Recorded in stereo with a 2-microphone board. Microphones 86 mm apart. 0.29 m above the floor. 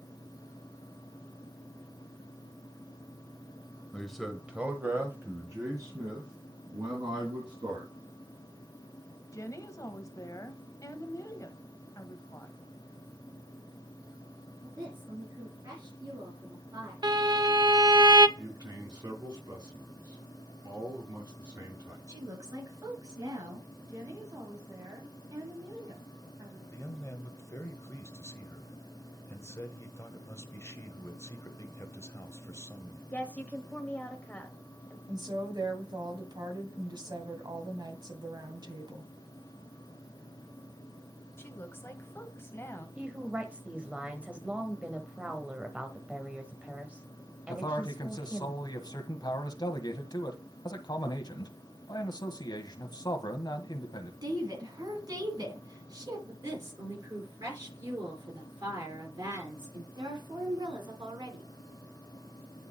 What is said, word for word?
They said, telegraph to J. Smith when I would start. Jenny is always there, and Amelia, I replied. This will include fresh fuel for the fire. He obtained several specimens, all of much the same type. She looks like folks now. Jenny is always there, and Amelia. The young man looked very pleased to see her, and said he thought it must be she who had secretly kept his house for summer. Yes, you can pour me out a cup. And so therewithal departed and dissevered all the knights of the Round Table. She looks like folks now. He who writes these lines has long been a prowler about the barriers of Paris. And authority consists him... solely of certain powers delegated to it, as a common agent, by an association of sovereign and independent. David, her David! Ship this will prove fresh fuel for the fire of Vans, and there are four umbrellas up already.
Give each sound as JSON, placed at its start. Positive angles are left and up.
{"t": 3.9, "sound": "a man speaking", "side_deg": 10, "distance_m": 1.1}
{"t": 9.3, "sound": "a woman speaking", "side_deg": 40, "distance_m": 1.1}
{"t": 14.6, "sound": "a woman speaking", "side_deg": -50, "distance_m": 3.5}
{"t": 17.0, "sound": "a violin", "side_deg": -55, "distance_m": 0.5}
{"t": 18.4, "sound": "a man speaking", "side_deg": -50, "distance_m": 4.0}
{"t": 22.1, "sound": "a woman speaking", "side_deg": -45, "distance_m": 5.0}
{"t": 23.9, "sound": "a woman speaking", "side_deg": -45, "distance_m": 2.0}
{"t": 26.7, "sound": "a man speaking", "side_deg": 35, "distance_m": 1.3}
{"t": 33.1, "sound": "a woman speaking", "side_deg": 15, "distance_m": 1.5}
{"t": 35.1, "sound": "a woman speaking", "side_deg": -55, "distance_m": 2.0}
{"t": 41.4, "sound": "a woman speaking", "side_deg": 30, "distance_m": 1.7}
{"t": 43.0, "sound": "a woman speaking", "side_deg": -15, "distance_m": 1.2}
{"t": 47.5, "sound": "a man speaking", "side_deg": 50, "distance_m": 1.5}
{"t": 54.2, "sound": "a woman speaking", "side_deg": -50, "distance_m": 2.0}
{"t": 56.3, "sound": "a woman speaking", "side_deg": -50, "distance_m": 4.0}
{"t": 60.0, "sound": "a woman speaking", "side_deg": -60, "distance_m": 3.0}